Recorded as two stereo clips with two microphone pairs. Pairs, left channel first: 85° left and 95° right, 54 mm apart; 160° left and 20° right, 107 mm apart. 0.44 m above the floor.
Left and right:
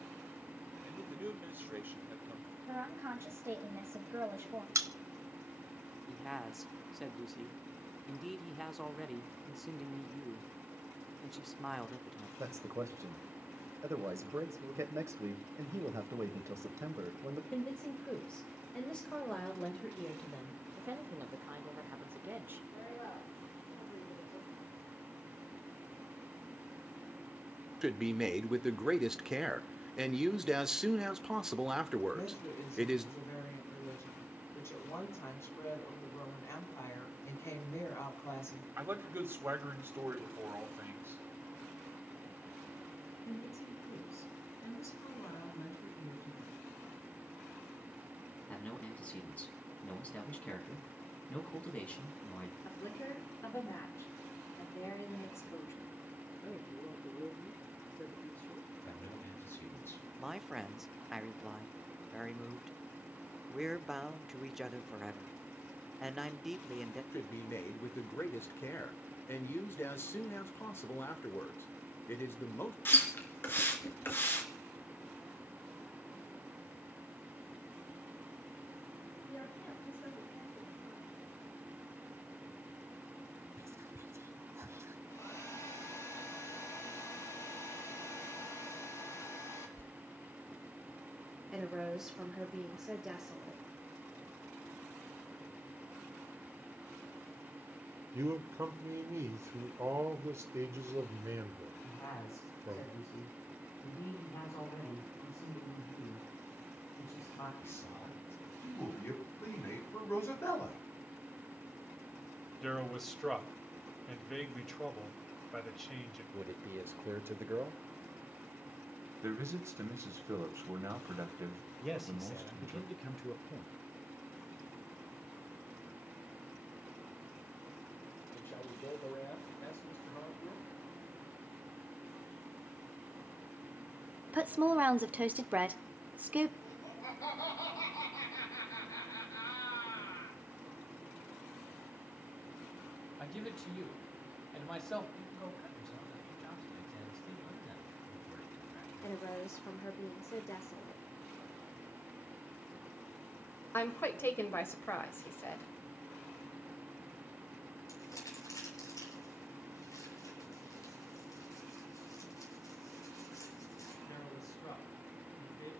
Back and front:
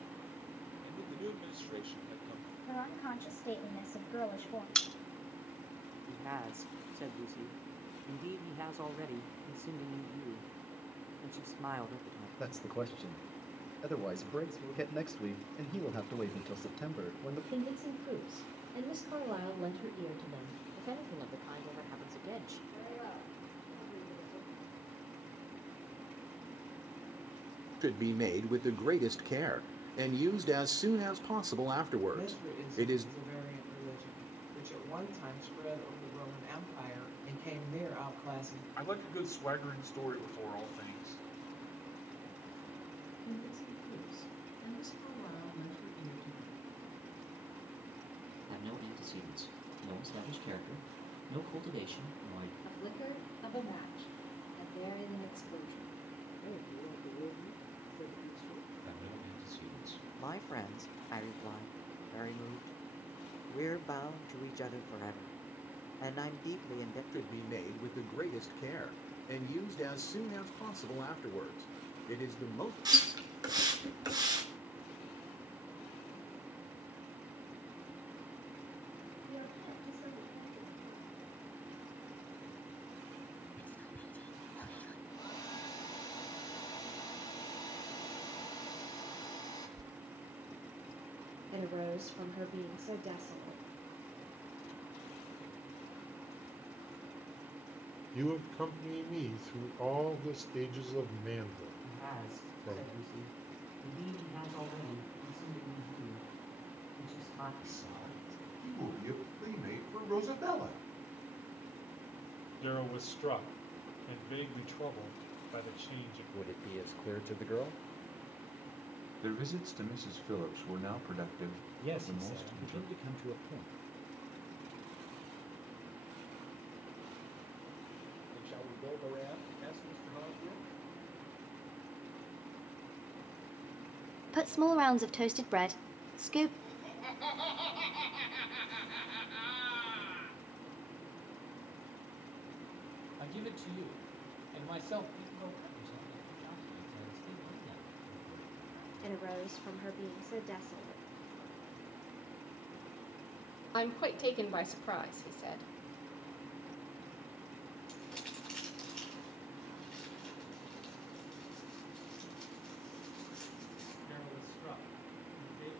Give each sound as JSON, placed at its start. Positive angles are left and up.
{"t": 0.8, "sound": "a man speaking", "azimuth_deg": -45, "distance_m": 1.8}
{"t": 2.7, "sound": "a woman speaking", "azimuth_deg": -140, "distance_m": 2.5}
{"t": 4.8, "sound": "a pop", "azimuth_deg": -115, "distance_m": 1.2}
{"t": 6.1, "sound": "a man speaking", "azimuth_deg": -10, "distance_m": 0.9}
{"t": 12.4, "sound": "a man speaking", "azimuth_deg": -115, "distance_m": 2.0}
{"t": 17.5, "sound": "a woman speaking", "azimuth_deg": 20, "distance_m": 2.0}
{"t": 20.8, "sound": "a woman speaking", "azimuth_deg": -65, "distance_m": 1.0}
{"t": 22.7, "sound": "a woman speaking", "azimuth_deg": 95, "distance_m": 6.5}
{"t": 27.8, "sound": "a man speaking", "azimuth_deg": -20, "distance_m": 1.0}
{"t": 32.1, "sound": "a woman speaking", "azimuth_deg": 50, "distance_m": 5.0}
{"t": 38.8, "sound": "a man speaking", "azimuth_deg": -140, "distance_m": 2.5}
{"t": 43.2, "sound": "a woman speaking", "azimuth_deg": 110, "distance_m": 7.5}
{"t": 48.5, "sound": "a man speaking", "azimuth_deg": 20, "distance_m": 3.5}
{"t": 52.6, "sound": "a woman speaking", "azimuth_deg": 120, "distance_m": 6.0}
{"t": 56.4, "sound": "a man speaking", "azimuth_deg": 145, "distance_m": 4.0}
{"t": 58.8, "sound": "a man speaking", "azimuth_deg": 45, "distance_m": 7.5}
{"t": 60.2, "sound": "a man speaking", "azimuth_deg": 180, "distance_m": 0.8}
{"t": 67.1, "sound": "a man speaking", "azimuth_deg": 110, "distance_m": 1.2}
{"t": 72.8, "sound": "a splash", "azimuth_deg": 35, "distance_m": 2.5}
{"t": 79.2, "sound": "a woman speaking", "azimuth_deg": 30, "distance_m": 8.0}
{"t": 83.6, "sound": "whispering", "azimuth_deg": -125, "distance_m": 1.4}
{"t": 85.1, "sound": "a hair dryer", "azimuth_deg": 110, "distance_m": 6.5}
{"t": 89.8, "sound": "a whoosh", "azimuth_deg": 35, "distance_m": 0.7}
{"t": 91.5, "sound": "a woman speaking", "azimuth_deg": -15, "distance_m": 2.5}
{"t": 98.1, "sound": "a man speaking", "azimuth_deg": -105, "distance_m": 1.3}
{"t": 101.8, "sound": "a man speaking", "azimuth_deg": 70, "distance_m": 5.5}
{"t": 107.6, "sound": "a man speaking", "azimuth_deg": 45, "distance_m": 7.5}
{"t": 112.6, "sound": "a man speaking", "azimuth_deg": 170, "distance_m": 3.0}
{"t": 116.3, "sound": "a man speaking", "azimuth_deg": -130, "distance_m": 1.3}
{"t": 119.2, "sound": "a man speaking", "azimuth_deg": -65, "distance_m": 2.5}
{"t": 121.8, "sound": "a man speaking", "azimuth_deg": -10, "distance_m": 1.5}
{"t": 128.3, "sound": "a man speaking", "azimuth_deg": 55, "distance_m": 1.8}
{"t": 134.3, "sound": "a woman speaking", "azimuth_deg": -90, "distance_m": 0.9}
{"t": 136.6, "sound": "laughter", "azimuth_deg": 75, "distance_m": 7.0}
{"t": 143.2, "sound": "a man speaking", "azimuth_deg": 5, "distance_m": 3.0}
{"t": 145.2, "sound": "a man speaking", "azimuth_deg": 10, "distance_m": 7.5}
{"t": 149.0, "sound": "a woman speaking", "azimuth_deg": 85, "distance_m": 1.2}
{"t": 153.7, "sound": "a woman speaking", "azimuth_deg": 125, "distance_m": 2.0}
{"t": 157.9, "sound": "crumpling", "azimuth_deg": 80, "distance_m": 9.0}
{"t": 164.1, "sound": "a man speaking", "azimuth_deg": 90, "distance_m": 9.0}